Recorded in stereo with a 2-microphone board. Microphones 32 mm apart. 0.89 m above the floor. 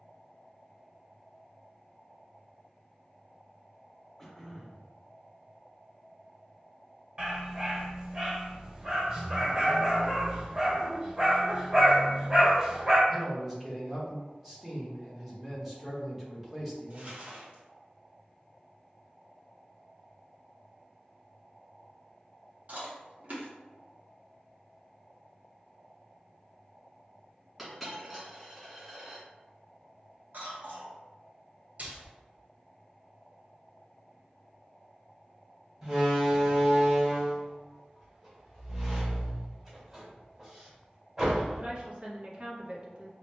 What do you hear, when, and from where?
4.2 s throat clearing: 10° left (ahead or behind), 1.4 m
7.2 s a dog barking: 25° right (ahead or behind), 1.1 m
13.1 s a man speaking: 10° right (ahead or behind), 1.2 m
16.9 s crumpling: 40° right (ahead or behind), 1.0 m
22.7 s chewing: 55° right (ahead or behind), 1.0 m
27.6 s a dropped coin: 5° right (ahead or behind), 2.0 m
30.3 s a cough: 65° right (ahead or behind), 1.2 m
31.8 s a splash: 55° right (ahead or behind), 1.0 m
35.8 s a door slam: 20° right (ahead or behind), 1.9 m
41.6 s a woman speaking: 35° right (ahead or behind), 0.8 m